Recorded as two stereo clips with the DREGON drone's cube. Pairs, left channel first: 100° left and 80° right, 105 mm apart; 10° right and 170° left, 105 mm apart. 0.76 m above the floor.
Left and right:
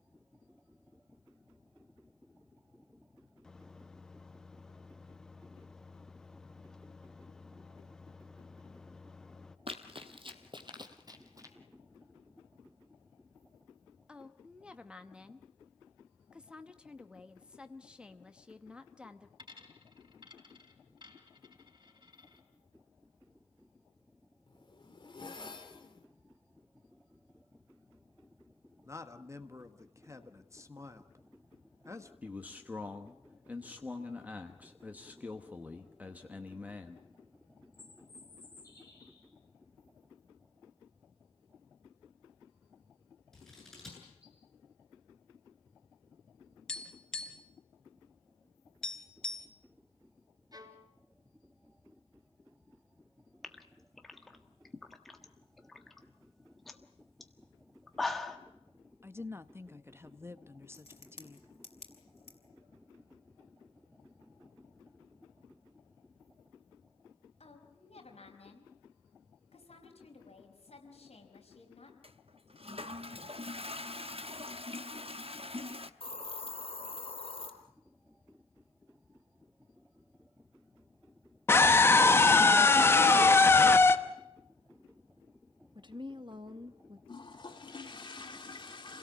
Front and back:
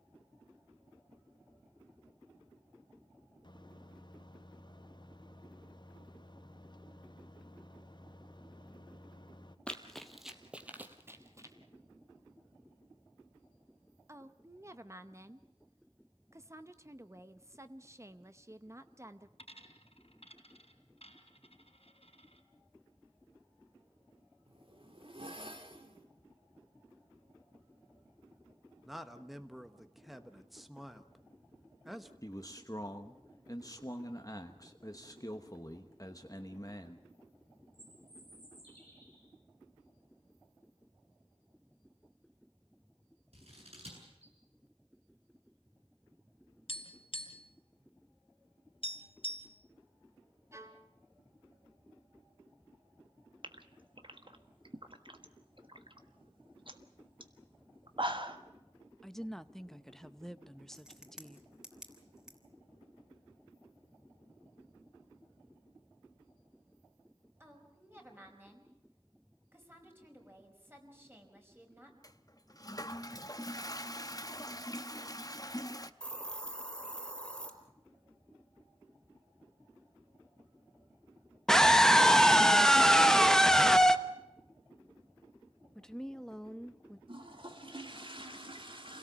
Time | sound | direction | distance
3.4 | a microwave | 15° left | 0.5 m
9.7 | running footsteps | 90° right | 1.5 m
14.1 | a woman speaking | 150° right | 0.8 m
19.4 | a dropped coin | 40° right | 4.5 m
24.5 | a zipper | 140° left | 2 m
28.8 | a man speaking | 105° right | 1.2 m
32.2 | a man speaking | 15° right | 1.2 m
37.7 | a bird | 160° left | 7.5 m
43.3 | scissors | 175° right | 9 m
46.7 | tapping | 15° left | 1.9 m
50.5 | a violin | 130° right | 1.6 m
53.4 | a gasp | 170° right | 1.4 m
59.0 | a woman speaking | 95° right | 0.6 m
60.7 | a crack | 85° left | 3 m
67.4 | a woman speaking | 100° left | 5 m
72.0 | a toilet flushing | 65° right | 0.8 m
76.0 | a hiss | 70° left | 3.5 m
81.5 | a scream | 70° left | 1.1 m
85.8 | a woman speaking | 95° right | 0.9 m
87.1 | a toilet flushing | 135° left | 1.8 m